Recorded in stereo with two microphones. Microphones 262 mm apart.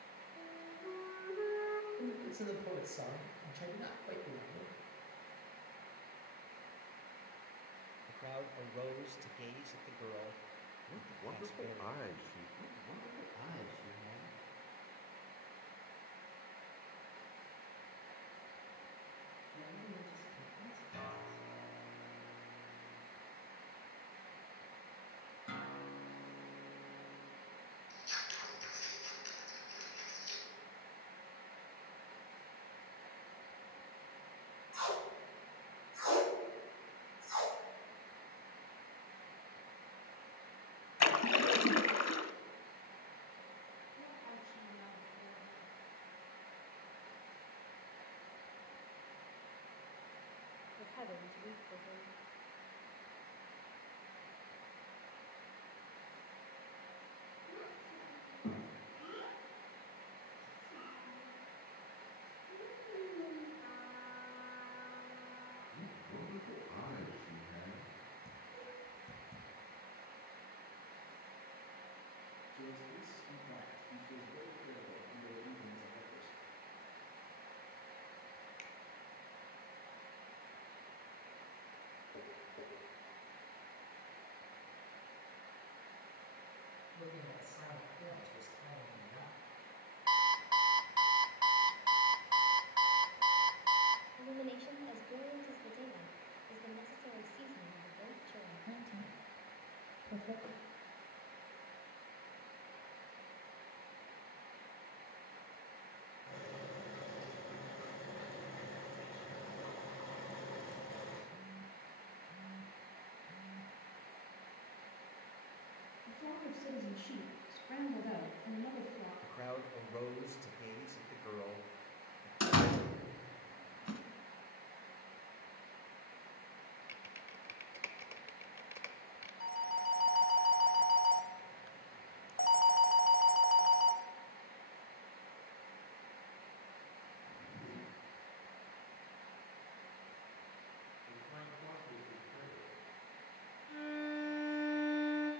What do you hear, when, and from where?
0.4 s a flute: 10° right (ahead or behind), 1.6 m
2.0 s a man speaking: 35° right (ahead or behind), 1.9 m
8.1 s a man speaking: 25° right (ahead or behind), 1.0 m
10.9 s a man speaking: 10° left (ahead or behind), 0.9 m
12.6 s a man speaking: 25° right (ahead or behind), 1.9 m
19.5 s a man speaking: 65° left (ahead or behind), 5 m
20.9 s a guitar: 80° left, 7.5 m
25.5 s a guitar: 50° left (ahead or behind), 3 m
27.9 s scissors: 65° left (ahead or behind), 3.5 m
34.7 s tape being pulled: 85° left, 4 m
41.0 s a splash: 75° left (ahead or behind), 0.8 m
44.0 s a woman speaking: 80° left, 5.5 m
50.8 s a woman speaking: 10° left (ahead or behind), 1.1 m
57.5 s a child speaking: 65° left (ahead or behind), 5 m
63.6 s a trumpet: 40° right (ahead or behind), 2 m
65.7 s a man speaking: 60° left (ahead or behind), 3 m
68.2 s dishes clattering: 10° left (ahead or behind), 4.5 m
72.5 s a man speaking: 55° left (ahead or behind), 5.5 m
78.6 s a finger snap: 30° left (ahead or behind), 1.6 m
82.1 s tapping: 45° left (ahead or behind), 5.5 m
87.0 s a man speaking: 70° right (ahead or behind), 5 m
90.1 s an alarm clock: 15° right (ahead or behind), 0.5 m
94.2 s a woman speaking: 20° right (ahead or behind), 1.9 m
98.7 s a woman speaking: 35° right (ahead or behind), 1.5 m
100.4 s a snare drum: 5° left (ahead or behind), 4.5 m
106.3 s boiling: 50° left (ahead or behind), 6.5 m
111.3 s a phone buzzing: 30° right (ahead or behind), 3.5 m
116.1 s a woman speaking: 35° left (ahead or behind), 2 m
119.2 s a man speaking: 10° left (ahead or behind), 1.5 m
122.4 s a door slam: 70° left (ahead or behind), 1.5 m
123.9 s a snare drum: 75° right (ahead or behind), 0.9 m
126.9 s typing on a keyboard: 10° right (ahead or behind), 0.8 m
129.4 s a phone ringing: 50° left (ahead or behind), 0.7 m
137.2 s a whoosh: 30° left (ahead or behind), 1.1 m
141.1 s a man speaking: 70° left (ahead or behind), 6 m
143.7 s a violin: 45° left (ahead or behind), 2.5 m